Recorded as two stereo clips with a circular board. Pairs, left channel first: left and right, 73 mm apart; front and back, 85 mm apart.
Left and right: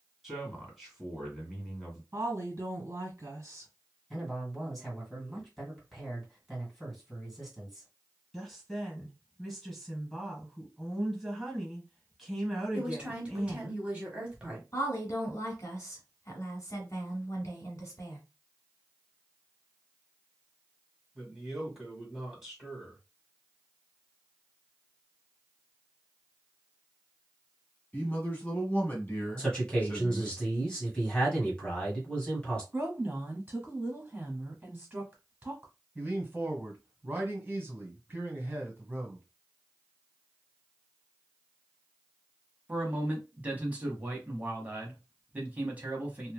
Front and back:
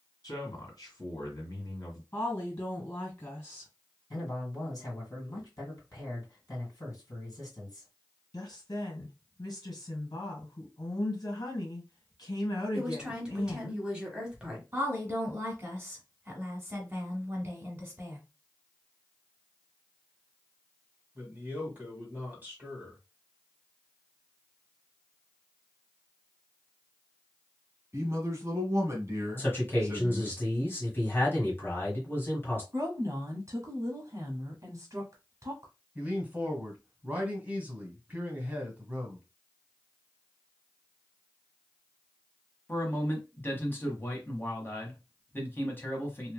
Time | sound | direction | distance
0.2 | a man speaking | 5° right | 2.5 m
2.1 | a woman speaking | 50° right | 2.5 m
4.1 | a man speaking | straight ahead | 2.5 m
8.3 | a woman speaking | straight ahead | 2 m
12.7 | a woman speaking | 125° right | 1.1 m
14.7 | a woman speaking | 125° left | 1.5 m
21.1 | a man speaking | 170° right | 1.7 m
27.9 | a man speaking | 145° left | 1.3 m
29.4 | a man speaking | 30° left | 1.4 m
32.7 | a woman speaking | 155° right | 1.4 m
36.0 | a man speaking | 125° right | 1.4 m
42.7 | a man speaking | 40° right | 1.1 m